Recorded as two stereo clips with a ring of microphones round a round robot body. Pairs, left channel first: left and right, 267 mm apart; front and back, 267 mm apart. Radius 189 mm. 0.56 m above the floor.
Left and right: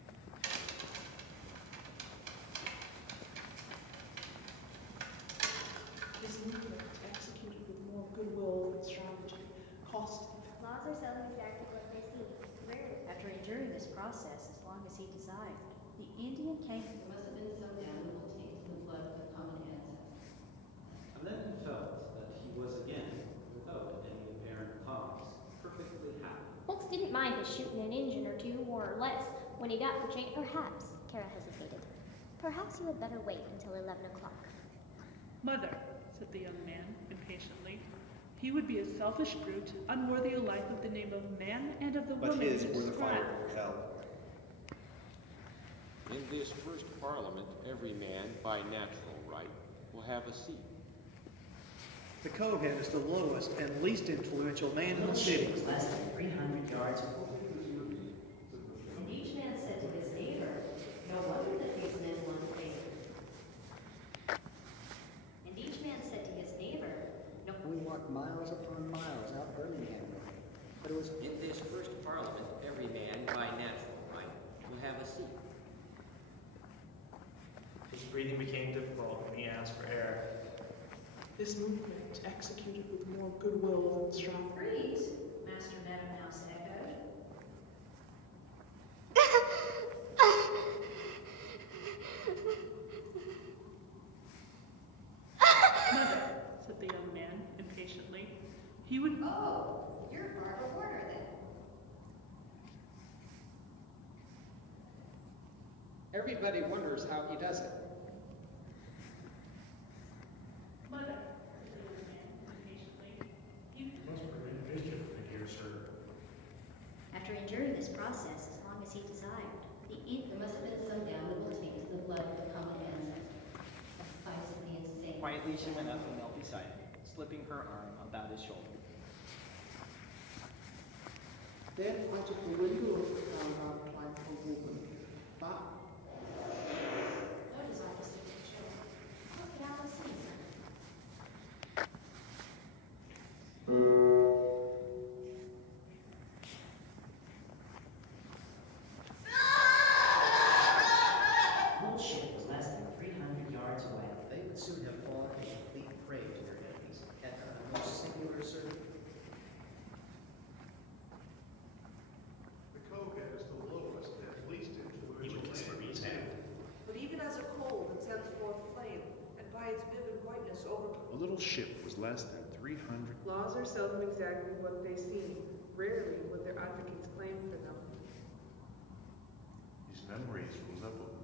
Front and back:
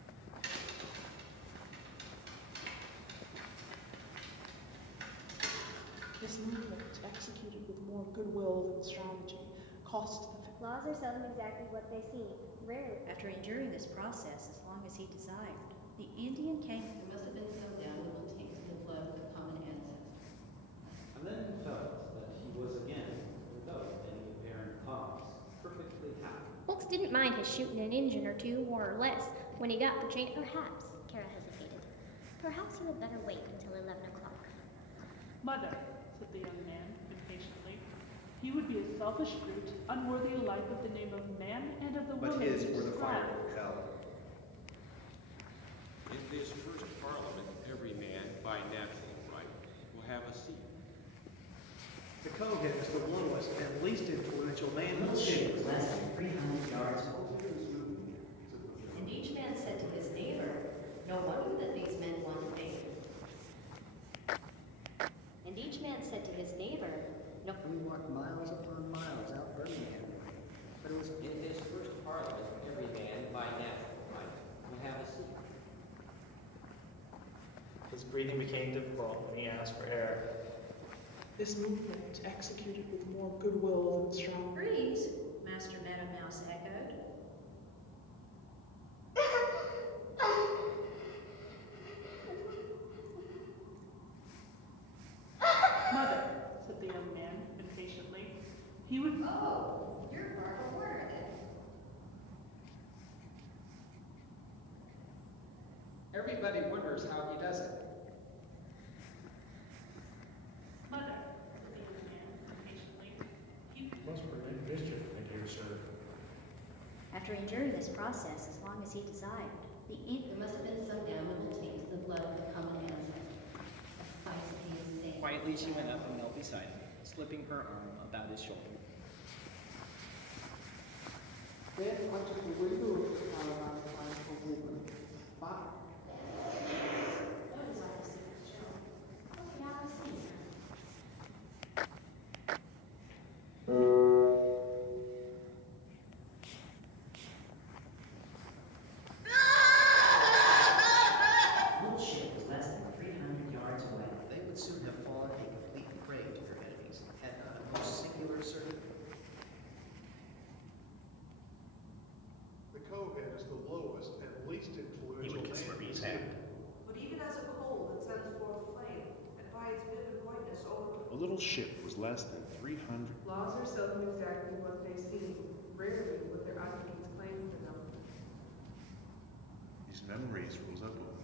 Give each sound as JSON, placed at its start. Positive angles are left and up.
{"t": 0.4, "sound": "a crack", "azimuth_deg": -115, "distance_m": 0.7}
{"t": 6.2, "sound": "a woman speaking", "azimuth_deg": 120, "distance_m": 1.2}
{"t": 10.6, "sound": "a woman speaking", "azimuth_deg": 105, "distance_m": 1.0}
{"t": 13.1, "sound": "a woman speaking", "azimuth_deg": -155, "distance_m": 0.7}
{"t": 17.0, "sound": "a woman speaking", "azimuth_deg": 145, "distance_m": 4.5}
{"t": 21.1, "sound": "a man speaking", "azimuth_deg": -115, "distance_m": 1.1}
{"t": 26.7, "sound": "a woman speaking", "azimuth_deg": 150, "distance_m": 0.7}
{"t": 30.4, "sound": "a woman speaking", "azimuth_deg": 15, "distance_m": 0.8}
{"t": 35.4, "sound": "a woman speaking", "azimuth_deg": -65, "distance_m": 0.8}
{"t": 42.2, "sound": "a man speaking", "azimuth_deg": -35, "distance_m": 1.2}
{"t": 46.1, "sound": "a man speaking", "azimuth_deg": -20, "distance_m": 0.9}
{"t": 52.2, "sound": "a man speaking", "azimuth_deg": -45, "distance_m": 0.8}
{"t": 54.9, "sound": "a man speaking", "azimuth_deg": -85, "distance_m": 4.5}
{"t": 57.1, "sound": "a man speaking", "azimuth_deg": -150, "distance_m": 1.5}
{"t": 58.9, "sound": "a woman speaking", "azimuth_deg": -165, "distance_m": 3.0}
{"t": 65.4, "sound": "a woman speaking", "azimuth_deg": 110, "distance_m": 2.0}
{"t": 67.6, "sound": "a man speaking", "azimuth_deg": 20, "distance_m": 1.2}
{"t": 71.2, "sound": "a man speaking", "azimuth_deg": -65, "distance_m": 1.2}
{"t": 77.9, "sound": "a man speaking", "azimuth_deg": 70, "distance_m": 2.5}
{"t": 81.4, "sound": "a woman speaking", "azimuth_deg": 55, "distance_m": 1.8}
{"t": 84.5, "sound": "a woman speaking", "azimuth_deg": 145, "distance_m": 3.0}
{"t": 89.2, "sound": "a gasp", "azimuth_deg": -80, "distance_m": 0.5}
{"t": 95.9, "sound": "a woman speaking", "azimuth_deg": -105, "distance_m": 0.9}
{"t": 99.2, "sound": "a woman speaking", "azimuth_deg": -125, "distance_m": 2.5}
{"t": 106.1, "sound": "a woman speaking", "azimuth_deg": -35, "distance_m": 1.6}
{"t": 110.9, "sound": "a woman speaking", "azimuth_deg": -165, "distance_m": 2.5}
{"t": 113.9, "sound": "a man speaking", "azimuth_deg": 110, "distance_m": 3.0}
{"t": 117.1, "sound": "a woman speaking", "azimuth_deg": 75, "distance_m": 1.4}
{"t": 120.3, "sound": "a woman speaking", "azimuth_deg": -135, "distance_m": 2.5}
{"t": 125.2, "sound": "a man speaking", "azimuth_deg": -170, "distance_m": 0.6}
{"t": 131.8, "sound": "a woman speaking", "azimuth_deg": -65, "distance_m": 1.2}
{"t": 136.0, "sound": "a zipper", "azimuth_deg": 140, "distance_m": 4.5}
{"t": 137.5, "sound": "a woman speaking", "azimuth_deg": -80, "distance_m": 3.0}
{"t": 143.7, "sound": "a piano", "azimuth_deg": -115, "distance_m": 1.9}
{"t": 149.2, "sound": "crying", "azimuth_deg": 135, "distance_m": 1.7}
{"t": 151.7, "sound": "a man speaking", "azimuth_deg": -130, "distance_m": 4.0}
{"t": 154.2, "sound": "a man speaking", "azimuth_deg": -145, "distance_m": 1.3}
{"t": 157.7, "sound": "a door slam", "azimuth_deg": 40, "distance_m": 3.0}
{"t": 162.7, "sound": "a man speaking", "azimuth_deg": 105, "distance_m": 2.5}
{"t": 165.2, "sound": "a man speaking", "azimuth_deg": 100, "distance_m": 2.5}
{"t": 166.8, "sound": "a woman speaking", "azimuth_deg": -35, "distance_m": 4.5}
{"t": 171.1, "sound": "a man speaking", "azimuth_deg": 60, "distance_m": 1.0}
{"t": 173.2, "sound": "a woman speaking", "azimuth_deg": -45, "distance_m": 1.7}
{"t": 179.9, "sound": "a man speaking", "azimuth_deg": 170, "distance_m": 1.1}